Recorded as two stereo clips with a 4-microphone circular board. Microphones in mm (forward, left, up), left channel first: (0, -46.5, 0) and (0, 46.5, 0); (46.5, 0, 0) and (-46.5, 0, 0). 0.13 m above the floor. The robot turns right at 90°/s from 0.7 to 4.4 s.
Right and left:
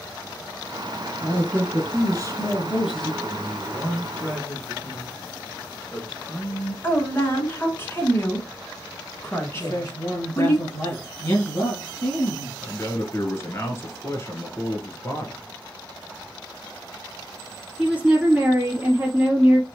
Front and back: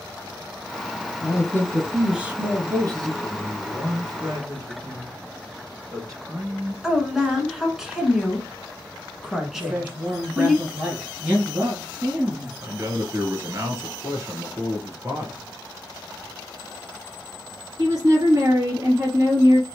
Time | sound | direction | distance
1.2 | a man speaking | 20° left | 1.9 m
3.2 | a man speaking | 85° left | 2 m
6.8 | a woman speaking | 100° right | 1.5 m
9.5 | a man speaking | 115° right | 2.5 m
12.6 | a man speaking | 135° right | 1.4 m
17.8 | a woman speaking | 165° left | 1.5 m